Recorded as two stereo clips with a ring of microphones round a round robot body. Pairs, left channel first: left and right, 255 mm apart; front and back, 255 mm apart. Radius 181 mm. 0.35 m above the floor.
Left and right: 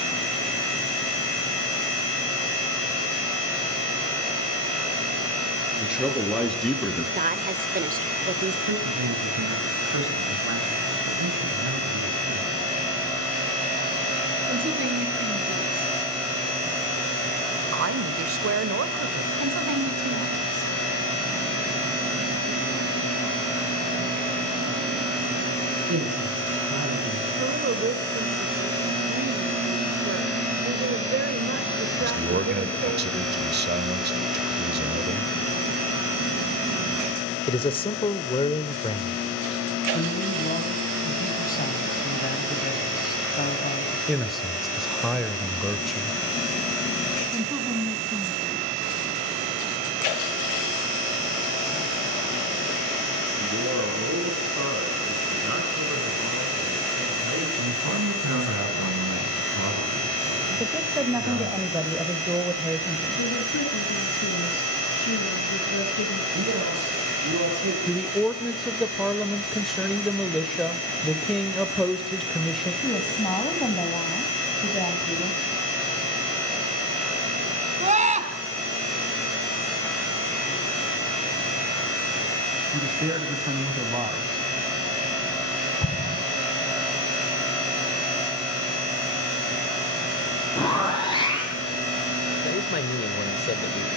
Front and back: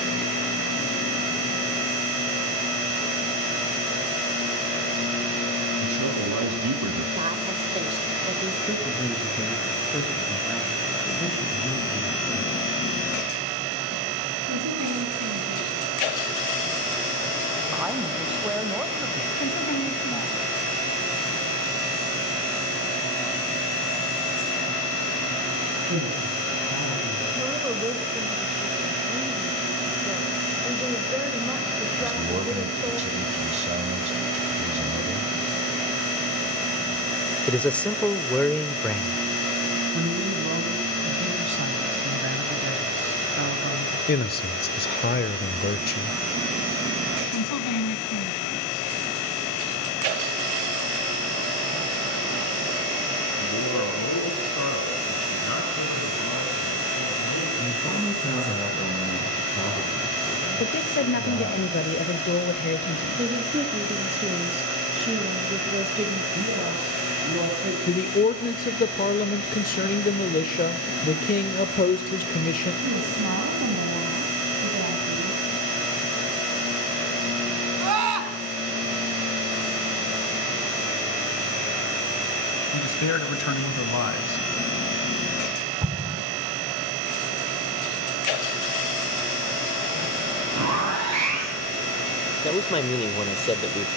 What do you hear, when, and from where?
5.8 s a man speaking: 175° right, 5.5 m; by 7.0 s 170° left, 4.5 m
7.1 s a woman speaking: 125° right, 1.0 m
8.7 s a man speaking: 85° right, 5.5 m
14.5 s a woman speaking: 135° right, 8 m
17.7 s a woman speaking: 95° right, 1.6 m
19.4 s a woman speaking: 65° right, 2.5 m
25.9 s a man speaking: 120° right, 7 m
27.4 s a woman speaking: 95° right, 1.7 m
32.0 s a man speaking: 120° right, 1.8 m
37.5 s a man speaking: 75° left, 0.9 m
39.9 s a man speaking: 145° left, 3.5 m
44.1 s a man speaking: straight ahead, 0.9 m
47.3 s a woman speaking: 10° right, 2.5 m
53.4 s a man speaking: 40° right, 6 m
57.6 s a man speaking: 80° right, 6.5 m
60.6 s a woman speaking: 10° right, 1.0 m
63.2 s a woman speaking: 110° left, 5 m
66.3 s a man speaking: 115° right, 8 m
67.9 s a man speaking: straight ahead, 0.9 m
72.8 s a woman speaking: 165° left, 3 m
77.8 s a scream: 150° right, 4.5 m
82.7 s a man speaking: 15° right, 1.9 m
85.8 s an explosion: 135° left, 0.5 m
90.5 s a zipper: 160° left, 7 m
92.4 s a man speaking: 60° left, 1.0 m